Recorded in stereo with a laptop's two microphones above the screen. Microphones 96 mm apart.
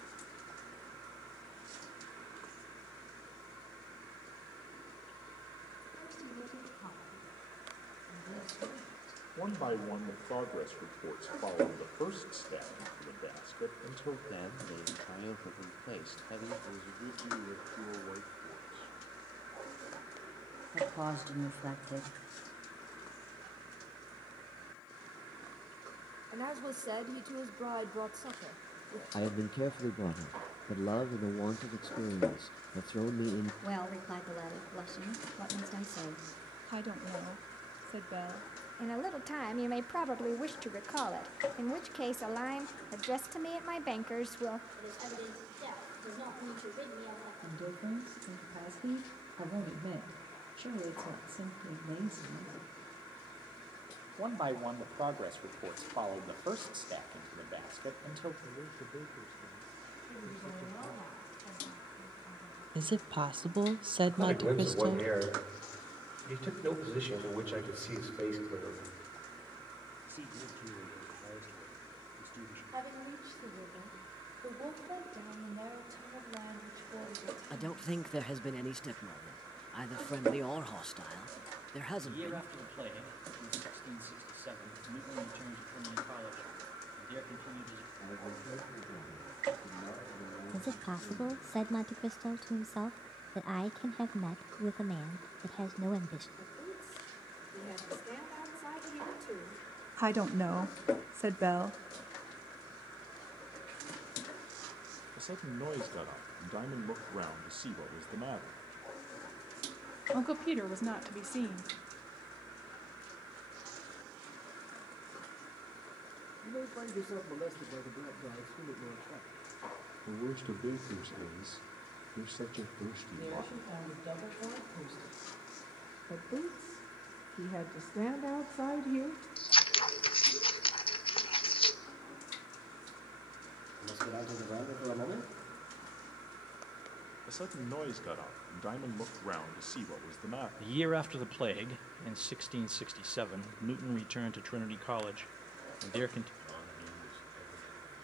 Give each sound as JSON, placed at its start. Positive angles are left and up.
{"t": 6.0, "sound": "a woman speaking", "side_deg": 45, "distance_m": 9.5}
{"t": 9.4, "sound": "a man speaking", "side_deg": 65, "distance_m": 1.9}
{"t": 14.3, "sound": "a man speaking", "side_deg": 70, "distance_m": 1.4}
{"t": 16.6, "sound": "a man speaking", "side_deg": -65, "distance_m": 1.4}
{"t": 20.7, "sound": "a woman speaking", "side_deg": -25, "distance_m": 1.7}
{"t": 26.3, "sound": "a woman speaking", "side_deg": -45, "distance_m": 1.0}
{"t": 29.1, "sound": "a man speaking", "side_deg": 50, "distance_m": 0.5}
{"t": 33.6, "sound": "a woman speaking", "side_deg": 5, "distance_m": 1.6}
{"t": 36.7, "sound": "a woman speaking", "side_deg": -80, "distance_m": 0.9}
{"t": 38.8, "sound": "a woman speaking", "side_deg": 5, "distance_m": 1.2}
{"t": 44.8, "sound": "a woman speaking", "side_deg": -85, "distance_m": 3.5}
{"t": 47.4, "sound": "a woman speaking", "side_deg": -65, "distance_m": 2.0}
{"t": 54.2, "sound": "a man speaking", "side_deg": -55, "distance_m": 1.6}
{"t": 58.4, "sound": "a man speaking", "side_deg": 15, "distance_m": 1.3}
{"t": 60.1, "sound": "a woman speaking", "side_deg": 20, "distance_m": 7.5}
{"t": 62.8, "sound": "a woman speaking", "side_deg": -60, "distance_m": 0.6}
{"t": 64.1, "sound": "a man speaking", "side_deg": -20, "distance_m": 4.0}
{"t": 70.0, "sound": "a man speaking", "side_deg": -20, "distance_m": 2.0}
{"t": 72.7, "sound": "a woman speaking", "side_deg": -40, "distance_m": 4.5}
{"t": 77.5, "sound": "a man speaking", "side_deg": 5, "distance_m": 0.6}
{"t": 82.0, "sound": "a man speaking", "side_deg": -20, "distance_m": 2.0}
{"t": 88.0, "sound": "a man speaking", "side_deg": 30, "distance_m": 6.5}
{"t": 90.5, "sound": "a woman speaking", "side_deg": 0, "distance_m": 0.6}
{"t": 96.4, "sound": "a woman speaking", "side_deg": 5, "distance_m": 3.0}
{"t": 100.0, "sound": "a woman speaking", "side_deg": -25, "distance_m": 0.6}
{"t": 105.2, "sound": "a man speaking", "side_deg": -65, "distance_m": 1.1}
{"t": 110.1, "sound": "a woman speaking", "side_deg": 0, "distance_m": 1.5}
{"t": 116.4, "sound": "a man speaking", "side_deg": 0, "distance_m": 1.5}
{"t": 120.1, "sound": "a man speaking", "side_deg": -55, "distance_m": 1.5}
{"t": 123.2, "sound": "a woman speaking", "side_deg": -60, "distance_m": 7.0}
{"t": 126.1, "sound": "a woman speaking", "side_deg": 10, "distance_m": 1.6}
{"t": 129.4, "sound": "scissors", "side_deg": 70, "distance_m": 0.5}
{"t": 133.8, "sound": "a man speaking", "side_deg": -45, "distance_m": 2.5}
{"t": 137.3, "sound": "a man speaking", "side_deg": 10, "distance_m": 1.1}
{"t": 140.6, "sound": "a man speaking", "side_deg": -10, "distance_m": 0.6}
{"t": 146.4, "sound": "a man speaking", "side_deg": -70, "distance_m": 5.0}